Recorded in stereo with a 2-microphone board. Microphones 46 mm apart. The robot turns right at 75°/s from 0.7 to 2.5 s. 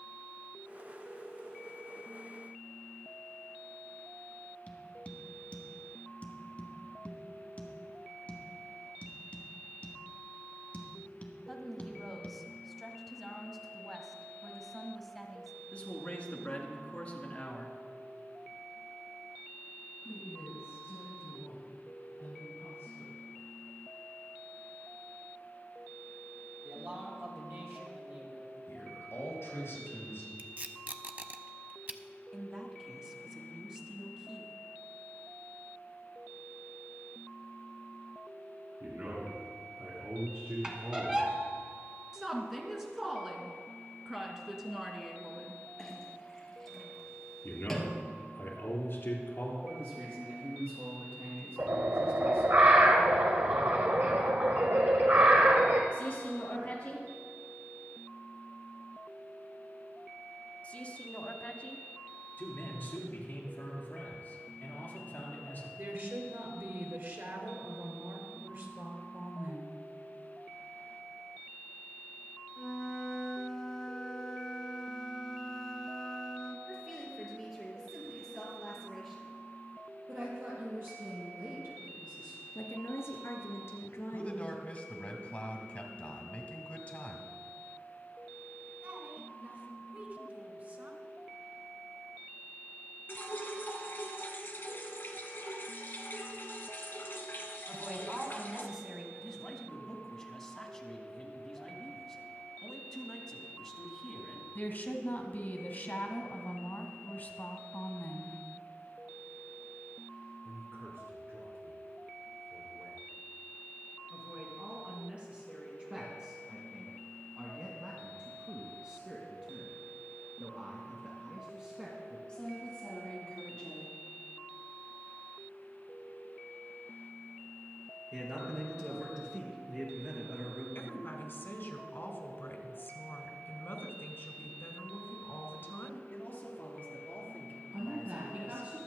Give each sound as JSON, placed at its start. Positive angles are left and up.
{"t": 4.7, "sound": "tapping", "side_deg": 30, "distance_m": 1.5}
{"t": 11.5, "sound": "a woman speaking", "side_deg": -5, "distance_m": 1.4}
{"t": 15.7, "sound": "a man speaking", "side_deg": 25, "distance_m": 2.0}
{"t": 20.0, "sound": "a woman speaking", "side_deg": 65, "distance_m": 5.0}
{"t": 26.6, "sound": "a man speaking", "side_deg": -55, "distance_m": 4.0}
{"t": 28.7, "sound": "a man speaking", "side_deg": 60, "distance_m": 5.0}
{"t": 30.4, "sound": "tape being pulled", "side_deg": -40, "distance_m": 0.6}
{"t": 32.3, "sound": "a woman speaking", "side_deg": -15, "distance_m": 1.5}
{"t": 38.8, "sound": "a man speaking", "side_deg": -50, "distance_m": 2.5}
{"t": 40.6, "sound": "a squeak", "side_deg": -15, "distance_m": 1.5}
{"t": 42.1, "sound": "a woman speaking", "side_deg": -10, "distance_m": 2.0}
{"t": 45.8, "sound": "a clink", "side_deg": 5, "distance_m": 2.5}
{"t": 47.4, "sound": "a man speaking", "side_deg": 45, "distance_m": 3.0}
{"t": 49.6, "sound": "a man speaking", "side_deg": -55, "distance_m": 5.0}
{"t": 51.6, "sound": "a bird", "side_deg": -65, "distance_m": 1.9}
{"t": 55.9, "sound": "a man speaking", "side_deg": 30, "distance_m": 5.0}
{"t": 60.6, "sound": "a man speaking", "side_deg": 30, "distance_m": 1.2}
{"t": 62.4, "sound": "a man speaking", "side_deg": 40, "distance_m": 3.5}
{"t": 65.8, "sound": "a woman speaking", "side_deg": -65, "distance_m": 3.0}
{"t": 72.6, "sound": "a flute", "side_deg": 10, "distance_m": 1.2}
{"t": 76.7, "sound": "a woman speaking", "side_deg": -5, "distance_m": 3.5}
{"t": 80.1, "sound": "a woman speaking", "side_deg": -50, "distance_m": 5.0}
{"t": 82.5, "sound": "a woman speaking", "side_deg": 65, "distance_m": 2.5}
{"t": 84.1, "sound": "a man speaking", "side_deg": 30, "distance_m": 1.5}
{"t": 88.8, "sound": "a woman speaking", "side_deg": -45, "distance_m": 2.0}
{"t": 93.1, "sound": "dripping", "side_deg": 55, "distance_m": 2.0}
{"t": 97.7, "sound": "a woman speaking", "side_deg": -25, "distance_m": 1.7}
{"t": 99.2, "sound": "a man speaking", "side_deg": 10, "distance_m": 1.8}
{"t": 104.5, "sound": "a woman speaking", "side_deg": 40, "distance_m": 1.5}
{"t": 110.5, "sound": "a man speaking", "side_deg": -60, "distance_m": 2.5}
{"t": 114.1, "sound": "a woman speaking", "side_deg": -25, "distance_m": 2.0}
{"t": 115.9, "sound": "a man speaking", "side_deg": -15, "distance_m": 1.7}
{"t": 122.3, "sound": "a woman speaking", "side_deg": 20, "distance_m": 2.0}
{"t": 128.1, "sound": "a man speaking", "side_deg": -15, "distance_m": 3.5}
{"t": 130.8, "sound": "a woman speaking", "side_deg": 50, "distance_m": 1.8}
{"t": 136.1, "sound": "a man speaking", "side_deg": 35, "distance_m": 3.0}
{"t": 137.7, "sound": "a woman speaking", "side_deg": -40, "distance_m": 2.5}